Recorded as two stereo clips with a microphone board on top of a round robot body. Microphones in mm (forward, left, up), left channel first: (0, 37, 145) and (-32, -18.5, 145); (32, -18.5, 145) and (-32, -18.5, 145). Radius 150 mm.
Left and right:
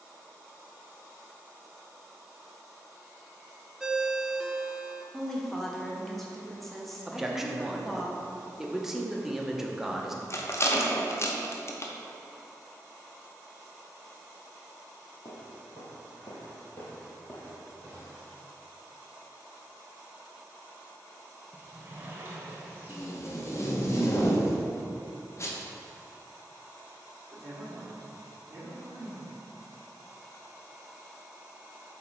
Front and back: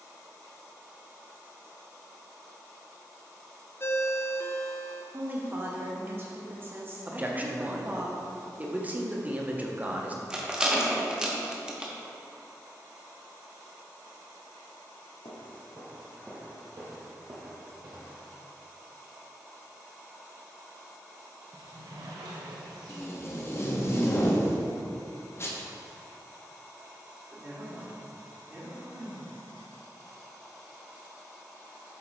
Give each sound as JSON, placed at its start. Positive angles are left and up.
{"t": 3.8, "sound": "a ringtone", "azimuth_deg": -40, "distance_m": 0.7}
{"t": 5.1, "sound": "a woman speaking", "azimuth_deg": 145, "distance_m": 1.4}
{"t": 7.1, "sound": "a man speaking", "azimuth_deg": 165, "distance_m": 1.0}
{"t": 10.3, "sound": "a rattle", "azimuth_deg": 105, "distance_m": 0.9}
{"t": 15.2, "sound": "footsteps", "azimuth_deg": 25, "distance_m": 0.8}
{"t": 21.5, "sound": "a sliding door", "azimuth_deg": 180, "distance_m": 0.6}
{"t": 22.9, "sound": "tape being pulled", "azimuth_deg": 30, "distance_m": 1.1}
{"t": 27.3, "sound": "a woman speaking", "azimuth_deg": -140, "distance_m": 1.8}